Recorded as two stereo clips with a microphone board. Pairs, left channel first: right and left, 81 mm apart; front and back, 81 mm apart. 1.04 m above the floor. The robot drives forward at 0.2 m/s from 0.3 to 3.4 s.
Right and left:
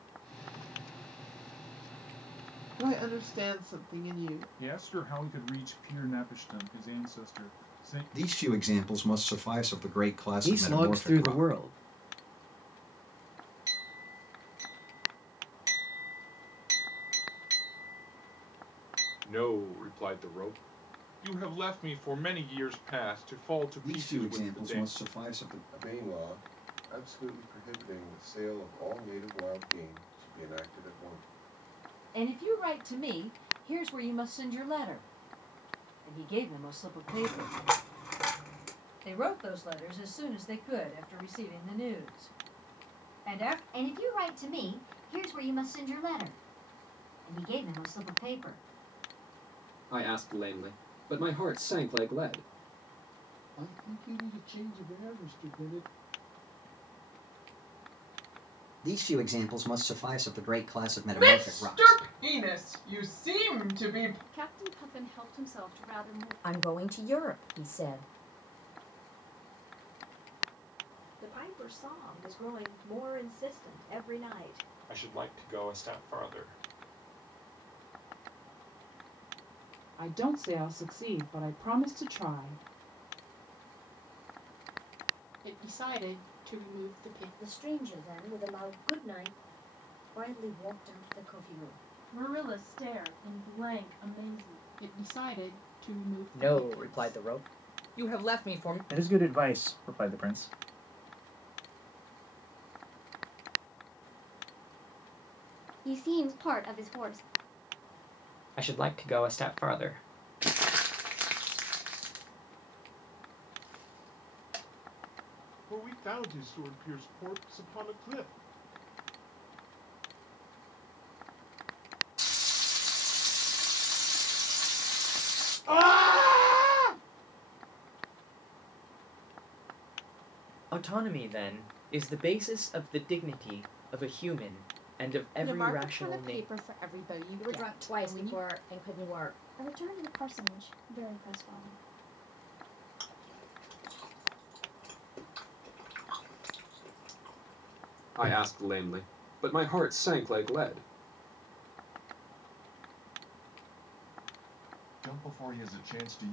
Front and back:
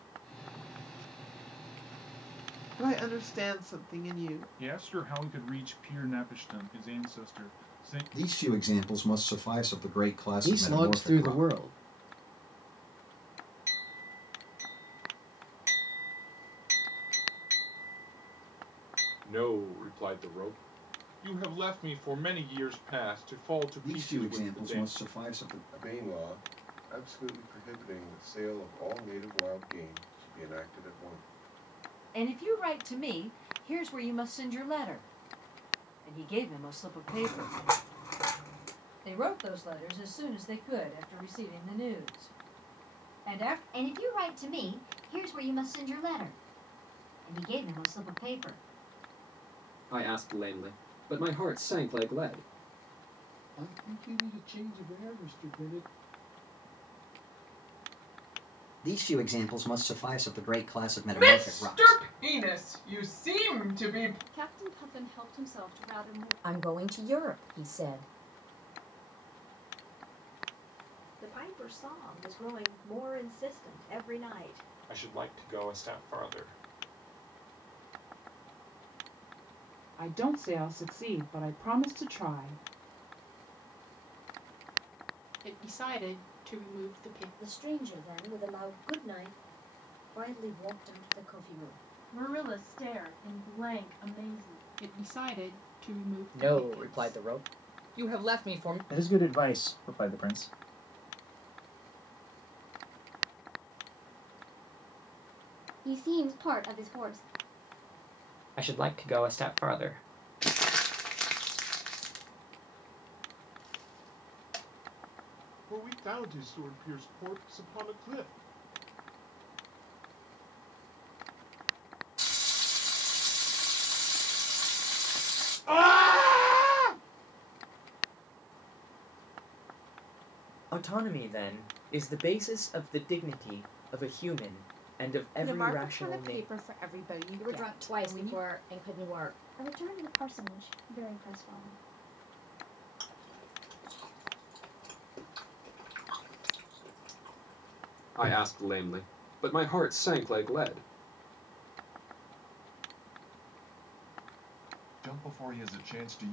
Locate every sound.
2.8 s a woman speaking: 85° left, 0.9 m; by 4.5 s 90° left, 0.9 m
4.6 s a man speaking: 110° right, 0.7 m
8.1 s a man speaking: 5° left, 1.0 m
10.4 s a man speaking: 155° left, 0.6 m
13.7 s a clink: 130° left, 1.1 m
19.2 s a man speaking: 170° right, 0.9 m
23.8 s a man speaking: 115° left, 1.2 m
25.7 s a man speaking: 110° left, 2 m
32.1 s a woman speaking: 85° left, 1.5 m
37.1 s a dropped coin: 10° right, 1.0 m
39.0 s a woman speaking: 165° left, 1.5 m
43.7 s a woman speaking: 145° left, 2.5 m
49.9 s a man speaking: 130° left, 1.9 m
53.6 s a man speaking: 135° left, 2.0 m
58.8 s a man speaking: 65° left, 1.3 m
61.2 s a shout: 95° left, 1.6 m
64.3 s a woman speaking: 160° left, 1.1 m
66.4 s a woman speaking: 145° right, 0.9 m
71.2 s a woman speaking: 100° left, 1.6 m
74.9 s a man speaking: 140° left, 2.5 m
80.0 s a woman speaking: 125° left, 1.9 m
85.4 s a woman speaking: 95° left, 1.5 m
87.4 s a woman speaking: 140° left, 2 m
92.1 s a woman speaking: 85° left, 1.5 m
94.8 s a woman speaking: 120° right, 1.0 m
96.3 s a man speaking: 145° right, 0.7 m
98.9 s a man speaking: 20° left, 0.9 m
105.8 s a woman speaking: straight behind, 1.0 m
108.6 s a man speaking: 145° right, 0.7 m
110.4 s crumpling: 65° left, 0.6 m
115.7 s a man speaking: 165° right, 0.9 m
122.2 s frying: 135° left, 2 m
125.7 s a scream: 100° left, 1.6 m
130.7 s a man speaking: 25° left, 0.7 m
135.4 s a woman speaking: 130° left, 0.5 m
137.4 s a woman speaking: 150° right, 0.7 m
139.6 s a woman speaking: 115° left, 1.6 m
143.0 s chewing: 155° left, 1.6 m
148.2 s a man speaking: 45° left, 0.8 m
155.0 s a man speaking: 125° right, 0.8 m